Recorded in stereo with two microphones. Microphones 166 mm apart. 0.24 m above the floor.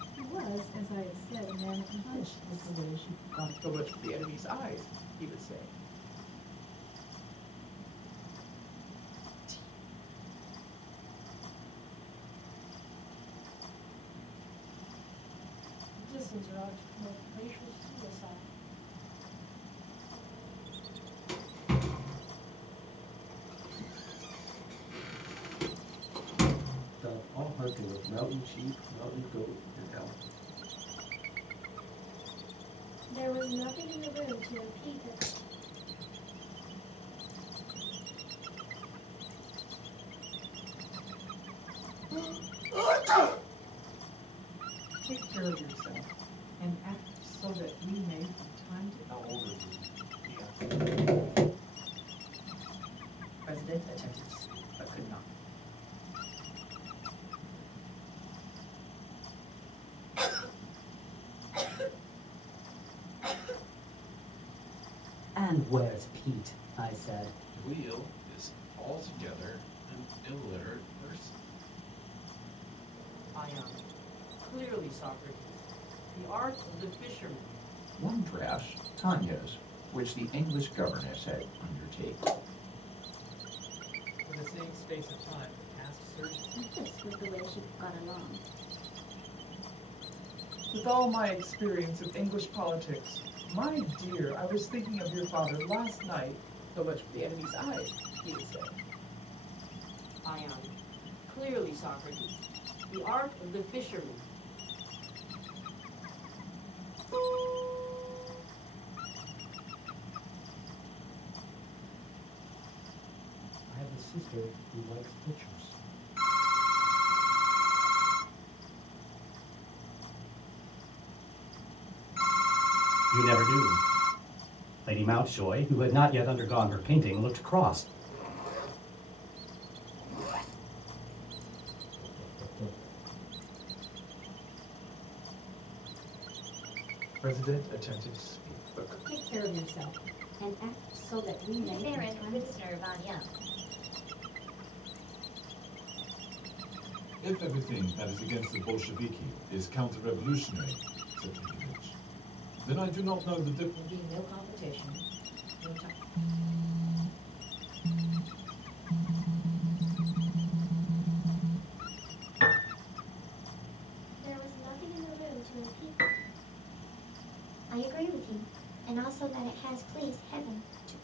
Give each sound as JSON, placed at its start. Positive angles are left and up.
{"t": 0.2, "sound": "a woman speaking", "side_deg": 40, "distance_m": 1.8}
{"t": 1.9, "sound": "a woman speaking", "side_deg": 25, "distance_m": 1.7}
{"t": 3.6, "sound": "a woman speaking", "side_deg": 5, "distance_m": 1.0}
{"t": 9.5, "sound": "whispering", "side_deg": -15, "distance_m": 0.9}
{"t": 16.0, "sound": "a woman speaking", "side_deg": -10, "distance_m": 1.6}
{"t": 21.3, "sound": "a rattle", "side_deg": 0, "distance_m": 0.6}
{"t": 27.0, "sound": "a man speaking", "side_deg": 5, "distance_m": 1.6}
{"t": 33.1, "sound": "a woman speaking", "side_deg": 35, "distance_m": 1.5}
{"t": 35.2, "sound": "a dropped coin", "side_deg": 75, "distance_m": 1.1}
{"t": 42.1, "sound": "a sneeze", "side_deg": -10, "distance_m": 1.6}
{"t": 45.0, "sound": "a woman speaking", "side_deg": 0, "distance_m": 1.6}
{"t": 49.1, "sound": "a man speaking", "side_deg": -15, "distance_m": 1.1}
{"t": 50.6, "sound": "tapping", "side_deg": -15, "distance_m": 1.2}
{"t": 53.5, "sound": "a man speaking", "side_deg": 0, "distance_m": 1.8}
{"t": 60.2, "sound": "a cough", "side_deg": -5, "distance_m": 1.0}
{"t": 65.3, "sound": "a man speaking", "side_deg": 25, "distance_m": 1.6}
{"t": 67.5, "sound": "a man speaking", "side_deg": 35, "distance_m": 1.3}
{"t": 73.3, "sound": "a man speaking", "side_deg": 5, "distance_m": 1.5}
{"t": 78.0, "sound": "a man speaking", "side_deg": 30, "distance_m": 1.2}
{"t": 82.2, "sound": "a pop", "side_deg": 15, "distance_m": 1.7}
{"t": 84.3, "sound": "a man speaking", "side_deg": 45, "distance_m": 1.5}
{"t": 86.5, "sound": "a woman speaking", "side_deg": 35, "distance_m": 2.0}
{"t": 90.7, "sound": "a woman speaking", "side_deg": 5, "distance_m": 1.4}
{"t": 96.8, "sound": "a woman speaking", "side_deg": -30, "distance_m": 1.2}
{"t": 100.2, "sound": "a man speaking", "side_deg": 35, "distance_m": 1.9}
{"t": 107.1, "sound": "a guitar", "side_deg": 15, "distance_m": 1.0}
{"t": 113.7, "sound": "a man speaking", "side_deg": 20, "distance_m": 2.0}
{"t": 116.2, "sound": "a phone ringing", "side_deg": -15, "distance_m": 1.3}
{"t": 123.1, "sound": "a man speaking", "side_deg": 15, "distance_m": 1.9}
{"t": 127.9, "sound": "a zipper", "side_deg": 70, "distance_m": 0.5}
{"t": 132.0, "sound": "laughter", "side_deg": 0, "distance_m": 1.4}
{"t": 137.2, "sound": "a man speaking", "side_deg": 25, "distance_m": 1.3}
{"t": 139.1, "sound": "a woman speaking", "side_deg": 25, "distance_m": 1.8}
{"t": 141.6, "sound": "a woman speaking", "side_deg": 10, "distance_m": 1.8}
{"t": 147.2, "sound": "a man speaking", "side_deg": 20, "distance_m": 1.3}
{"t": 153.8, "sound": "a woman speaking", "side_deg": -30, "distance_m": 1.2}
{"t": 156.0, "sound": "a phone buzzing", "side_deg": -35, "distance_m": 0.9}
{"t": 162.4, "sound": "a piano", "side_deg": -50, "distance_m": 1.2}
{"t": 164.2, "sound": "a woman speaking", "side_deg": 40, "distance_m": 1.3}
{"t": 166.0, "sound": "a piano", "side_deg": 70, "distance_m": 0.5}
{"t": 167.7, "sound": "a woman speaking", "side_deg": 25, "distance_m": 1.4}